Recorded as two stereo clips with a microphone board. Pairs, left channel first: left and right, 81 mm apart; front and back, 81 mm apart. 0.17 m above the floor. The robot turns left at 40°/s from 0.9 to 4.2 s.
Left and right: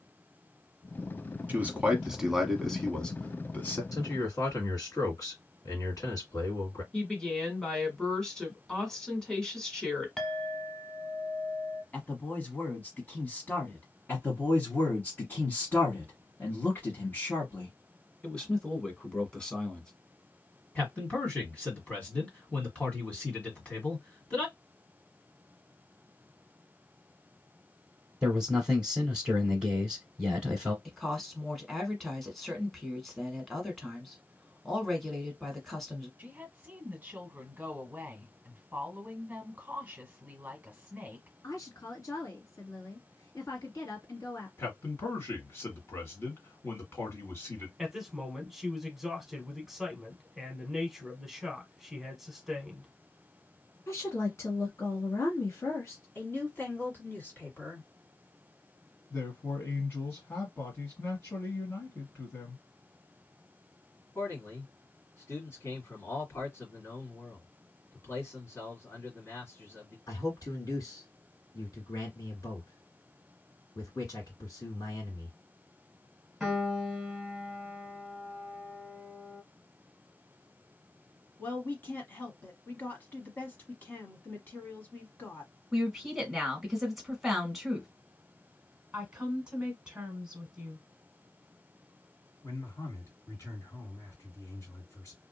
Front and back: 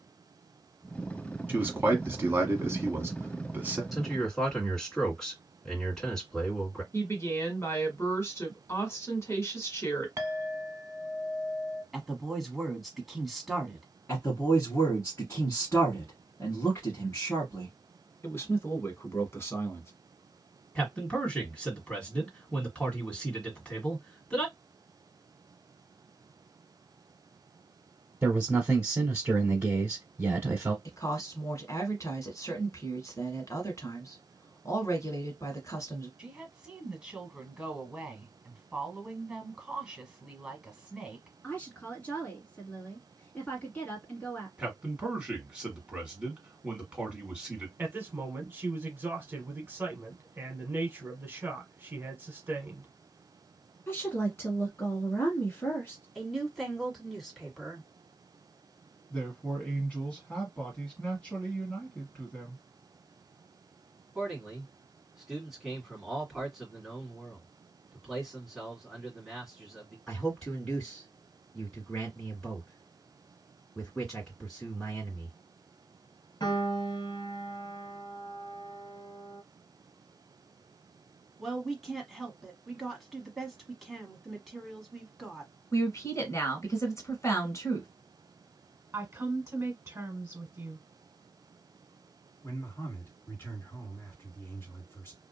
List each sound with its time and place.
1.5 s a man speaking: 140° right, 1.1 m; by 3.8 s 130° left, 1.1 m
3.9 s a man speaking: 90° left, 2 m; by 6.8 s 80° left, 2 m
6.9 s a woman speaking: 15° left, 1.6 m
10.2 s a clink: 170° left, 1.0 m
11.9 s a man speaking: 95° left, 1.0 m
14.1 s a man speaking: 40° left, 1.4 m
18.2 s a man speaking: 20° left, 1.2 m
20.8 s a man speaking: 50° left, 1.5 m
28.2 s a man speaking: 160° right, 1.1 m
30.9 s a woman speaking: 5° left, 1.4 m
36.2 s a woman speaking: 125° right, 1.5 m
41.4 s a woman speaking: 65° left, 1.9 m
44.6 s a man speaking: 115° left, 1.7 m
47.8 s a man speaking: 175° right, 1.3 m
53.9 s a woman speaking: 50° left, 1.5 m
56.1 s a woman speaking: 90° left, 1.7 m
59.1 s a man speaking: 60° left, 1.5 m
64.2 s a man speaking: 95° left, 1.8 m
70.1 s a man speaking: 75° left, 2.5 m
76.4 s a piano: 5° right, 1.6 m
81.4 s a woman speaking: 95° left, 1.1 m
85.7 s a woman speaking: 5° right, 1.4 m
88.9 s a woman speaking: 165° right, 1.2 m
92.4 s a man speaking: 55° left, 2.5 m